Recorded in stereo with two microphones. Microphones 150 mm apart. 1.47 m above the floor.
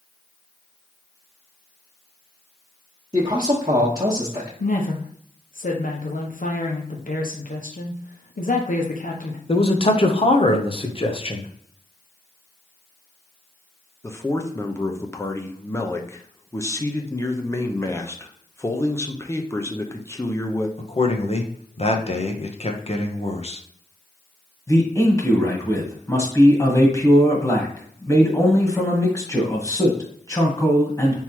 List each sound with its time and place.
3.1 s a man speaking: 30° right (ahead or behind), 1.1 m
4.6 s a woman speaking: 65° left (ahead or behind), 0.9 m
9.5 s a man speaking: 40° left (ahead or behind), 0.8 m
14.0 s a man speaking: 20° left (ahead or behind), 0.8 m
20.8 s a man speaking: 45° left (ahead or behind), 0.9 m
24.7 s a man speaking: 20° left (ahead or behind), 1.7 m